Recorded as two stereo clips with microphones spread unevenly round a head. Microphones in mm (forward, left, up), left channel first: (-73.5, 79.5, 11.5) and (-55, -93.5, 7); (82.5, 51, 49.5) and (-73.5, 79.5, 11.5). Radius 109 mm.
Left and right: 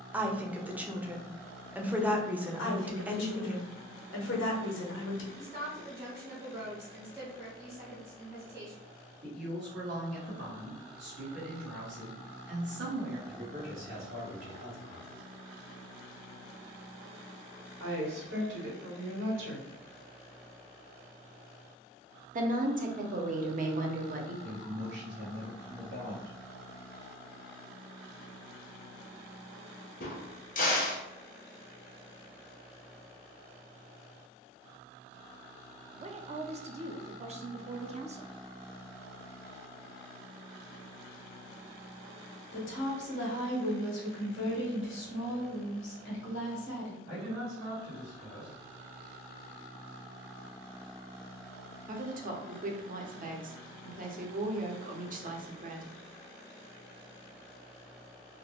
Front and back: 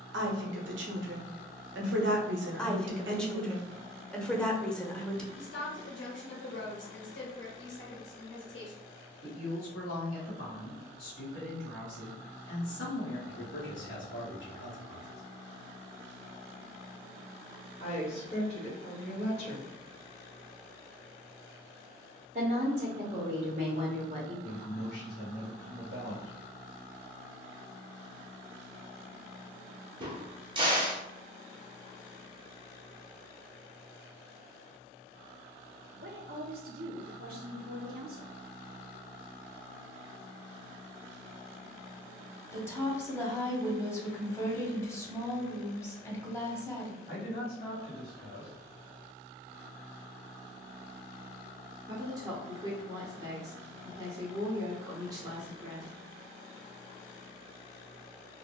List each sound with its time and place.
0.1 s a woman speaking: 165° right, 0.6 m
2.6 s a woman speaking: 70° left, 0.7 m
5.3 s a woman speaking: 5° right, 0.9 m
9.2 s a woman speaking: 40° right, 1.3 m
13.3 s a man speaking: 25° right, 1.0 m
17.8 s a woman speaking: 75° right, 1.2 m
22.4 s a woman speaking: 130° right, 0.7 m
24.4 s a man speaking: 45° right, 1.1 m
30.0 s a crack: 105° left, 0.6 m
35.9 s a woman speaking: 140° right, 0.5 m
42.5 s a woman speaking: 60° left, 0.8 m
47.1 s a man speaking: 55° right, 1.2 m
51.9 s a woman speaking: 125° right, 0.7 m